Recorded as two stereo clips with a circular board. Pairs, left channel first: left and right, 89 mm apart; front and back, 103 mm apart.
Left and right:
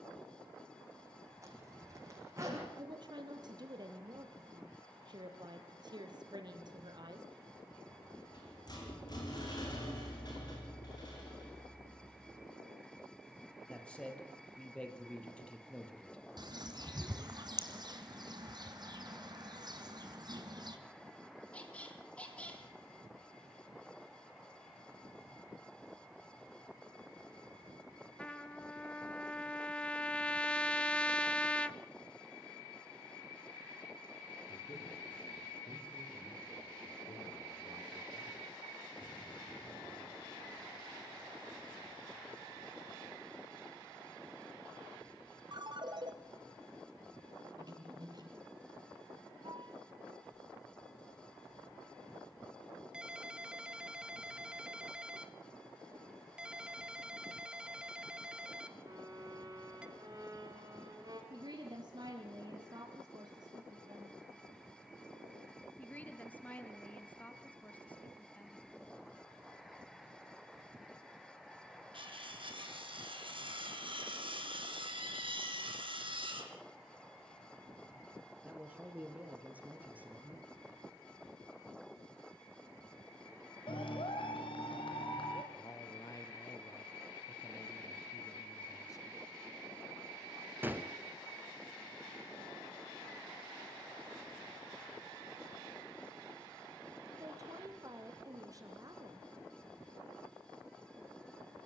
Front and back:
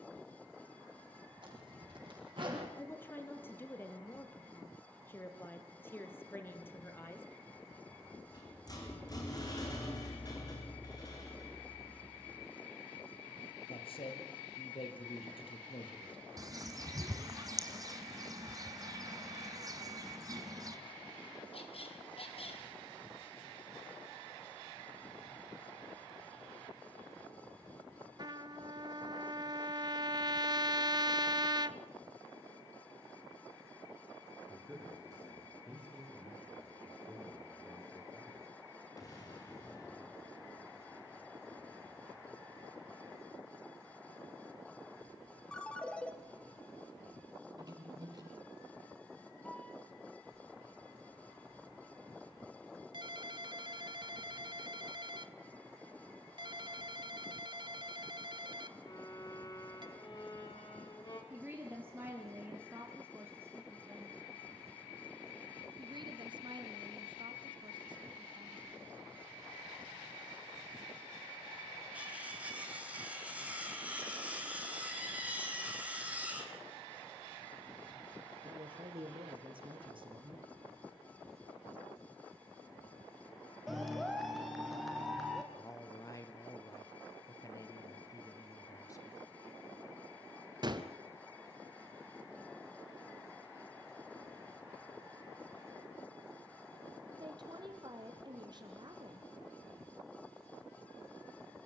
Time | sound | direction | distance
1.4 | a zipper | 145° right | 7 m
2.8 | a woman speaking | 65° right | 3 m
7.9 | a rattle | 50° left | 7.5 m
13.7 | a man speaking | 15° left | 4 m
16.4 | a bird | 125° right | 1.8 m
21.5 | a squeak | 15° left | 3 m
28.2 | a trumpet | 160° left | 0.9 m
34.5 | a man speaking | 95° left | 7.5 m
39.0 | an explosion | 55° left | 7 m
45.5 | a ringtone | 80° right | 1.8 m
47.4 | a drawer | 130° right | 6 m
49.5 | a piano | 75° right | 2 m
52.9 | a ringtone | 165° right | 1.1 m
58.9 | a violin | 45° right | 3.5 m
61.3 | a woman speaking | 115° right | 3 m
65.8 | a woman speaking | 160° left | 1.7 m
71.9 | cutlery clinking | 105° right | 3.5 m
78.4 | a man speaking | 160° right | 2.5 m
83.7 | a clap | 90° left | 3.5 m
85.5 | a man speaking | 50° left | 2 m
90.6 | a gunshot | 150° right | 1.6 m
97.2 | a woman speaking | 135° right | 3.5 m